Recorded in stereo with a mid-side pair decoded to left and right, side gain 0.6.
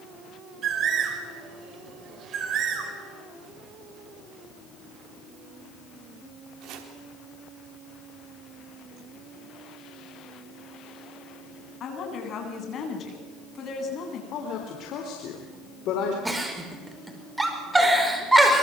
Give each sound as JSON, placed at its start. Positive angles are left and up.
{"t": 0.6, "sound": "a bird", "azimuth_deg": -50, "distance_m": 5.0}
{"t": 6.6, "sound": "chopping", "azimuth_deg": -60, "distance_m": 4.5}
{"t": 11.8, "sound": "a woman speaking", "azimuth_deg": 45, "distance_m": 10.0}
{"t": 14.3, "sound": "a woman speaking", "azimuth_deg": 55, "distance_m": 4.5}
{"t": 16.2, "sound": "a giggle", "azimuth_deg": -15, "distance_m": 5.0}